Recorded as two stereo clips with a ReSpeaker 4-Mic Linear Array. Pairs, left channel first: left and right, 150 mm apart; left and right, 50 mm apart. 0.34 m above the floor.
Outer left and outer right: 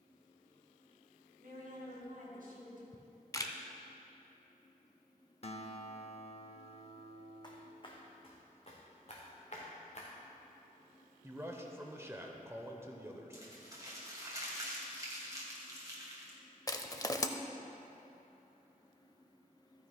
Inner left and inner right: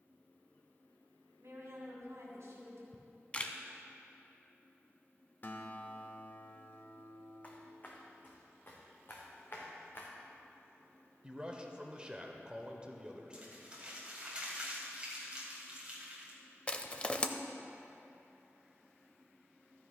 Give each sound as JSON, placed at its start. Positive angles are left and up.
{"t": 1.4, "sound": "a woman speaking", "side_deg": -65, "distance_m": 3.0}
{"t": 2.9, "sound": "a camera shutter", "side_deg": 25, "distance_m": 0.7}
{"t": 5.4, "sound": "a guitar", "side_deg": 40, "distance_m": 0.6}
{"t": 7.4, "sound": "footsteps", "side_deg": 30, "distance_m": 1.4}
{"t": 11.2, "sound": "a man speaking", "side_deg": -20, "distance_m": 0.9}
{"t": 13.3, "sound": "crumpling", "side_deg": -25, "distance_m": 2.0}
{"t": 16.7, "sound": "crushing", "side_deg": 25, "distance_m": 0.5}